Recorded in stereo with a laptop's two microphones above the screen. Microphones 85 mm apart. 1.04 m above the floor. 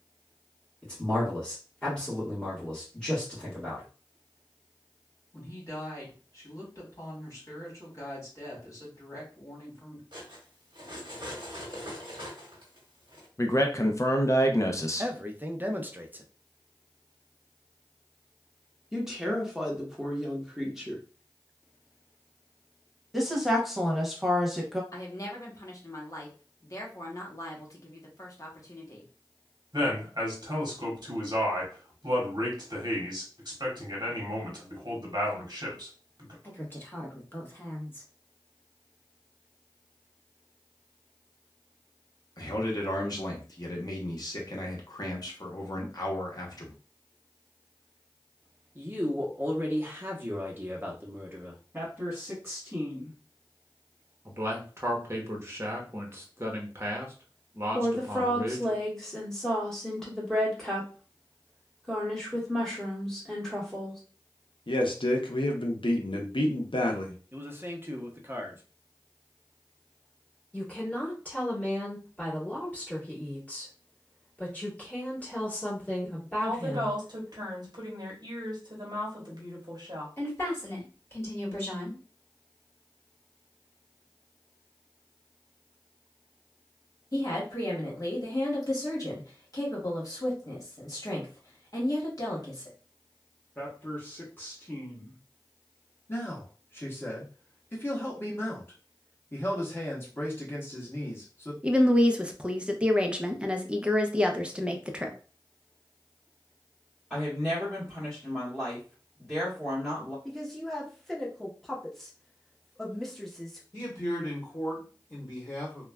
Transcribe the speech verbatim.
It's marvelous, absolutely marvelous, just to think about it. When he died, she looked upon her spiritual guide's death as a direct warning from... Regret confirmed diagnosis. Everything demonstrates it. You terrified the poor young creature. This is excellent as far as it goes. I have never been punished in my life, therefore I'm not liable to give you the first opportunity. Then, as telescoped to his eye, Blood raked the haze, expecting at any moment to behold the battling ships. I gripped it hard with both hands. I held it at arm's length, yet it made me sick and I had cramps for over an hour after. You already have your idea about the murderer. Chapter sixteen. A black tar-papered shack went scudding past, lodged Pour the frog's legs and sauce into the bread cup, garnish with mushrooms and truffles. Yes, Dick, we have been beaten, and beaten badly. It was the same, too, with the cards. You cannot tell a man by the lobster he eats, but you can tell something about him. All the dolls took turns putting their ears to the mouth of the beautiful shell. And fasten it, continued Brajan. He had preeminently the hand of the surgeon, capable of swiftness and strength, and yet of delicacy. Chapter sixteen. Now, she said, if you'll help me mount. He held his hands braced against his knees. So even Louise was pleased at the arrangement and as eager as the others to make the trip. I have never been punished in my life, therefore I'm not... Because you have finical puppets of mistresses. He appeared in court in behalf of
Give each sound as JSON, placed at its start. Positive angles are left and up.
{"t": 0.8, "sound": "a man speaking", "side_deg": 10, "distance_m": 1.5}
{"t": 5.3, "sound": "a woman speaking", "side_deg": 40, "distance_m": 1.9}
{"t": 10.1, "sound": "cutlery clinking", "side_deg": -65, "distance_m": 0.9}
{"t": 13.4, "sound": "a man speaking", "side_deg": 35, "distance_m": 0.5}
{"t": 15.0, "sound": "a man speaking", "side_deg": -25, "distance_m": 0.5}
{"t": 18.9, "sound": "a woman speaking", "side_deg": -5, "distance_m": 1.0}
{"t": 23.1, "sound": "a woman speaking", "side_deg": 0, "distance_m": 0.6}
{"t": 24.9, "sound": "a woman speaking", "side_deg": 40, "distance_m": 1.0}
{"t": 29.7, "sound": "a man speaking", "side_deg": -55, "distance_m": 1.2}
{"t": 36.4, "sound": "a woman speaking", "side_deg": 25, "distance_m": 1.2}
{"t": 42.4, "sound": "a man speaking", "side_deg": 50, "distance_m": 0.8}
{"t": 48.8, "sound": "a woman speaking", "side_deg": -25, "distance_m": 0.8}
{"t": 51.7, "sound": "a man speaking", "side_deg": -20, "distance_m": 1.5}
{"t": 54.2, "sound": "a man speaking", "side_deg": -30, "distance_m": 0.9}
{"t": 57.7, "sound": "a woman speaking", "side_deg": 5, "distance_m": 1.5}
{"t": 64.7, "sound": "a man speaking", "side_deg": 75, "distance_m": 0.6}
{"t": 67.3, "sound": "a man speaking", "side_deg": -25, "distance_m": 0.7}
{"t": 70.5, "sound": "a woman speaking", "side_deg": 15, "distance_m": 1.9}
{"t": 76.4, "sound": "a woman speaking", "side_deg": -55, "distance_m": 1.1}
{"t": 80.2, "sound": "a woman speaking", "side_deg": 30, "distance_m": 1.9}
{"t": 87.1, "sound": "a woman speaking", "side_deg": 45, "distance_m": 1.6}
{"t": 93.5, "sound": "a man speaking", "side_deg": 25, "distance_m": 0.8}
{"t": 96.1, "sound": "a man speaking", "side_deg": 25, "distance_m": 0.7}
{"t": 101.6, "sound": "a woman speaking", "side_deg": -15, "distance_m": 0.6}
{"t": 107.1, "sound": "a woman speaking", "side_deg": 0, "distance_m": 1.3}
{"t": 110.2, "sound": "a woman speaking", "side_deg": 5, "distance_m": 0.8}
{"t": 113.7, "sound": "a man speaking", "side_deg": 45, "distance_m": 0.8}